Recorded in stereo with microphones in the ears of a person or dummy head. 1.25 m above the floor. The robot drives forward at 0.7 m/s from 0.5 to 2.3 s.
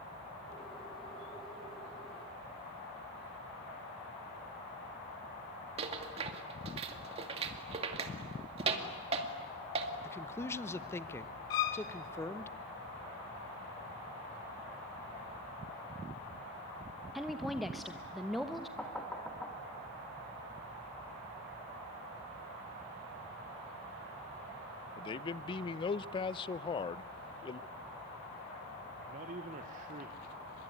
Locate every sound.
5.8 s a rattle: 35° right (ahead or behind), 2.5 m
10.0 s a man speaking: 15° left (ahead or behind), 0.9 m
11.5 s a violin: 25° left (ahead or behind), 1.0 m
17.1 s a woman speaking: centre (ahead or behind), 1.2 m
18.8 s knocking: 5° left (ahead or behind), 2.5 m
25.0 s a man speaking: 30° left (ahead or behind), 0.6 m
29.1 s a man speaking: 45° right (ahead or behind), 1.2 m